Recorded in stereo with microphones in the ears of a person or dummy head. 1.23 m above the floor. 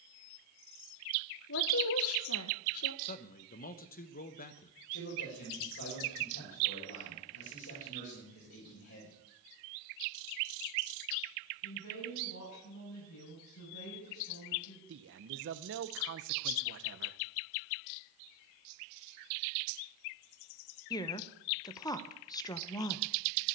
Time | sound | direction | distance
1.5 | a woman speaking | 60° left (ahead or behind) | 1.2 m
3.0 | a man speaking | 40° left (ahead or behind) | 0.9 m
4.9 | a man speaking | 70° left (ahead or behind) | 6 m
11.6 | a woman speaking | 85° left | 8.5 m
14.9 | a man speaking | 60° right (ahead or behind) | 0.9 m
20.9 | a woman speaking | 20° left (ahead or behind) | 0.9 m